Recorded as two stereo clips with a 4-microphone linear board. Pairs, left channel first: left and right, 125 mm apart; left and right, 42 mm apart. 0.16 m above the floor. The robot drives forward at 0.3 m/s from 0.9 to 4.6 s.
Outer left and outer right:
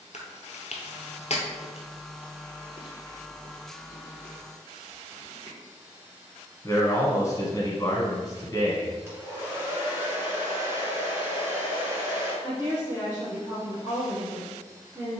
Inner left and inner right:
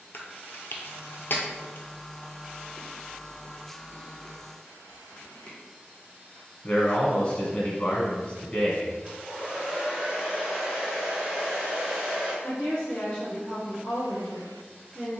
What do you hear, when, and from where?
0.1 s chewing: 70° left (ahead or behind), 0.9 m; by 5.6 s 30° left (ahead or behind), 1.6 m
6.6 s a man speaking: 25° left (ahead or behind), 1.3 m
9.1 s a hair dryer: 20° right (ahead or behind), 1.5 m
12.4 s a woman speaking: 10° right (ahead or behind), 1.7 m